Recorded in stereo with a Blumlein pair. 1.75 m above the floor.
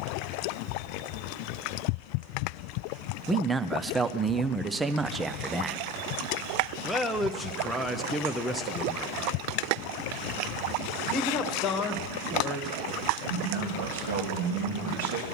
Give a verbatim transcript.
We none of us felt in the humor to say much after that. Well, if she cries, give her the rest of the money. Keep it up, Star.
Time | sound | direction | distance
3.3 | a man speaking | 10° right | 0.7 m
6.8 | a man speaking | straight ahead | 0.7 m
11.1 | a man speaking | 30° left | 1.6 m
13.2 | a man speaking | 60° right | 3 m